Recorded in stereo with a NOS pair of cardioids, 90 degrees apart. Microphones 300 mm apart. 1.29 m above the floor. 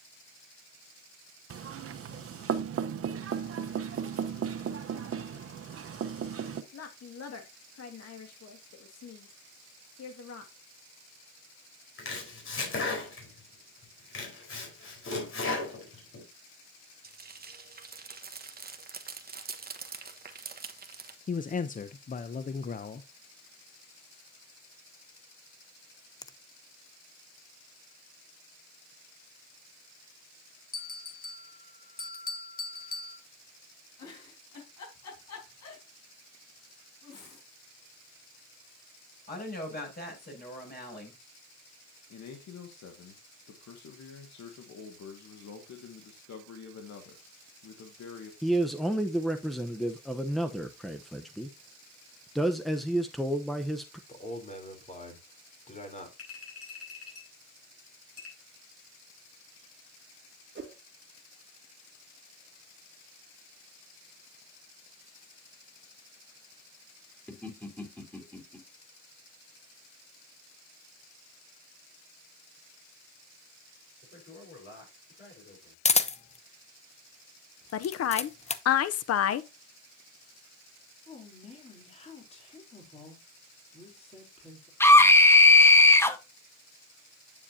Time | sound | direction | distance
1.5 | knocking | 50° right | 1.0 m
6.7 | a woman speaking | 55° left | 2 m
12.0 | chopping | 45° left | 4.5 m
17.0 | frying | 30° right | 1.2 m
21.3 | a man speaking | 25° left | 0.7 m
26.2 | a finger snap | 10° left | 0.6 m
30.7 | a bell | 30° left | 2.5 m
34.0 | a giggle | 60° left | 5 m
39.3 | a woman speaking | 30° left | 6.5 m
42.1 | a man speaking | 65° left | 1.9 m
48.4 | a man speaking | straight ahead | 0.8 m
54.1 | a man speaking | 25° left | 3.5 m
56.2 | a clink | 55° left | 6.5 m
60.5 | a whoosh | 35° right | 2 m
67.3 | laughter | 5° left | 4 m
74.0 | a man speaking | 45° left | 5 m
75.8 | a camera shutter | 20° left | 0.8 m
77.7 | a woman speaking | 55° left | 0.7 m
81.1 | a woman speaking | 20° left | 3.5 m
84.8 | a scream | 10° left | 1.6 m